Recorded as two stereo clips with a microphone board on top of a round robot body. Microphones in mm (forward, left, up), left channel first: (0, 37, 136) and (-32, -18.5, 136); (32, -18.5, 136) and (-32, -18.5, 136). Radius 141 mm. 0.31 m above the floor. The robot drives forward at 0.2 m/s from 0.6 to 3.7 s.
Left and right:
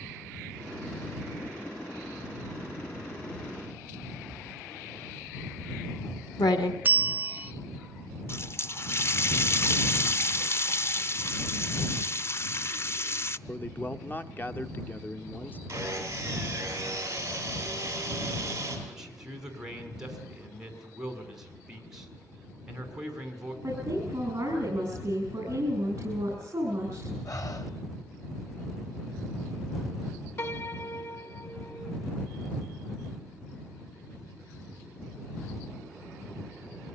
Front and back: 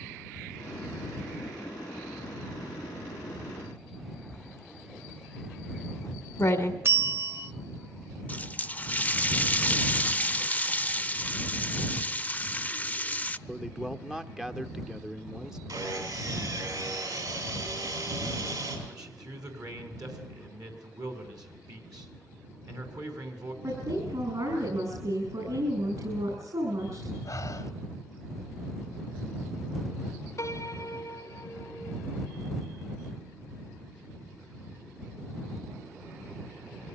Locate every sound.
4.3 s writing: 55° left, 1.9 m
6.8 s a bell: 165° right, 0.8 m
8.3 s a running tap: 50° left, 0.8 m
13.5 s a man speaking: 100° left, 1.2 m
15.7 s sawing: 170° right, 8 m
18.9 s a man speaking: 155° left, 5 m
23.6 s a woman speaking: 170° right, 7 m
27.2 s breathing: 35° left, 1.9 m
30.4 s a piano: 25° left, 2.5 m